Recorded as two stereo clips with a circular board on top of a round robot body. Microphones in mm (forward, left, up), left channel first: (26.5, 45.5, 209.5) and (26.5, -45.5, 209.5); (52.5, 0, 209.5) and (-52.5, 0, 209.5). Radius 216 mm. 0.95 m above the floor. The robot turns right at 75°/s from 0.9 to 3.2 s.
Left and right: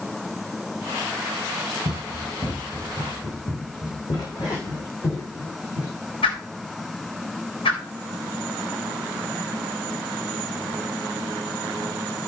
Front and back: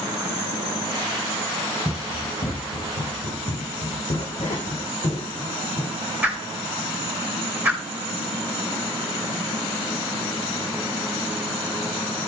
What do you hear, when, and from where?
1.9 s running footsteps: 70° right, 5.5 m; by 5.9 s 50° left, 7 m
6.2 s a whoosh: 105° left, 4 m